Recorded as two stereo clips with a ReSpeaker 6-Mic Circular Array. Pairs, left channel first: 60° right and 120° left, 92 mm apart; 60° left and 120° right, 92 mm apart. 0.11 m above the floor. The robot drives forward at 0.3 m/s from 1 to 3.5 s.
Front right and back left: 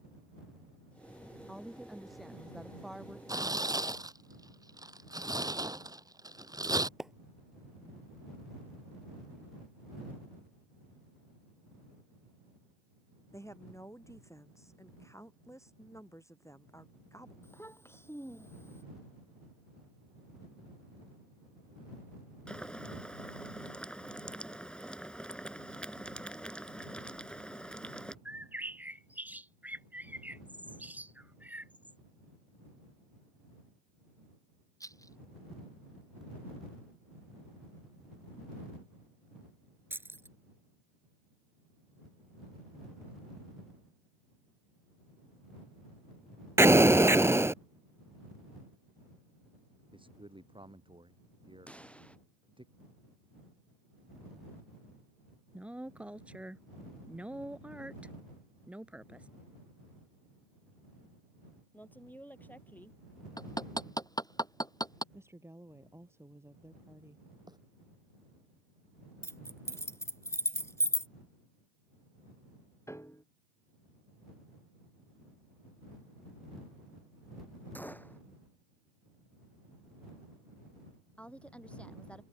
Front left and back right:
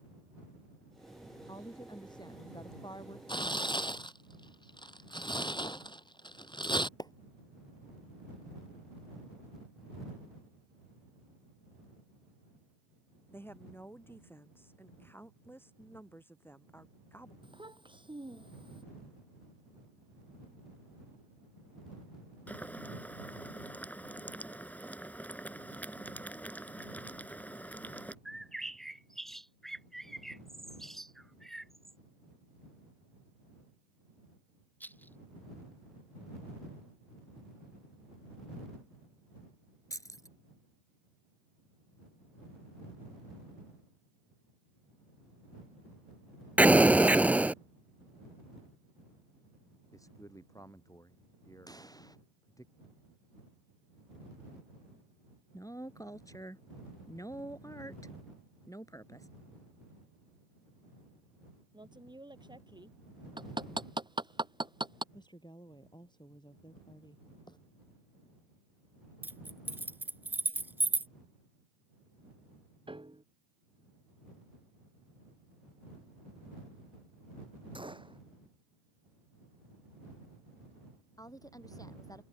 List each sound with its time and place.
1.5 s a woman speaking: 30° left
3.3 s tearing paper: 75° left; by 6.9 s 80° left
7.0 s a splash: 35° left
13.3 s a woman speaking: 5° right
17.4 s a child speaking: 120° right
22.5 s boiling: 10° left
28.2 s a bird: 140° left
34.8 s a rattle: 10° right
39.9 s keys jangling: 70° left
46.6 s an explosion: 170° left
49.9 s a man speaking: 110° left
51.7 s a pop: 15° left
55.5 s a woman speaking: 50° left
61.7 s a woman speaking: 125° right
63.4 s hammering: 100° right
65.1 s a woman speaking: 65° left
67.5 s a bird: 85° left
69.2 s keys jangling: 75° right
72.9 s a piano: 115° right
77.8 s a gunshot: 130° right
81.2 s a woman speaking: 15° left